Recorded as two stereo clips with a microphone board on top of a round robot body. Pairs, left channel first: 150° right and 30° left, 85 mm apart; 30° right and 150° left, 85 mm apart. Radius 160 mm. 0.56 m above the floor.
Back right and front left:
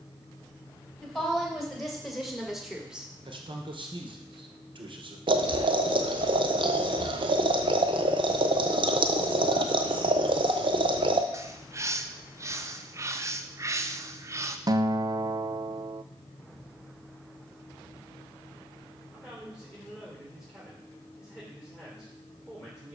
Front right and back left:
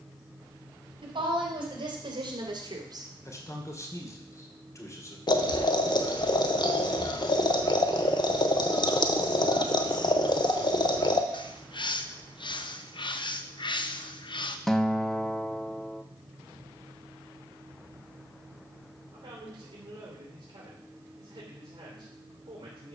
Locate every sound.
1.0 s a woman speaking: 125° left, 3.5 m; by 3.1 s 110° left, 1.7 m
3.2 s a man speaking: 25° left, 2 m
5.3 s boiling: 5° left, 0.7 m
11.3 s a bird: 20° right, 0.8 m
14.7 s a guitar: 55° left, 0.7 m
19.1 s a man speaking: 115° left, 3 m